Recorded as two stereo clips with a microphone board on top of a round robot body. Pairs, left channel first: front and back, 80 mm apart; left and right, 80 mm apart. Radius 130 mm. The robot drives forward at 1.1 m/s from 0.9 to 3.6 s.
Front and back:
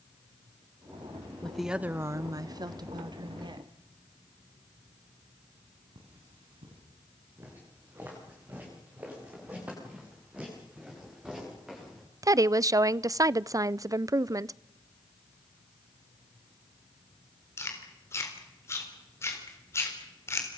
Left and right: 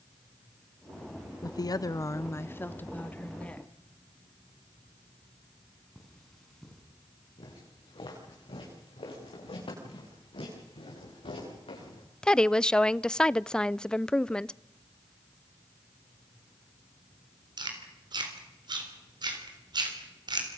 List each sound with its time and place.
1.4 s a woman speaking: 75° left, 0.9 m; by 3.7 s 165° left, 2.5 m
6.0 s cutlery clinking: 175° left, 6.5 m
7.4 s footsteps: 120° left, 8 m; by 12.0 s 95° left, 10 m
12.2 s a woman speaking: 165° left, 0.5 m
17.6 s chewing: 60° right, 3.5 m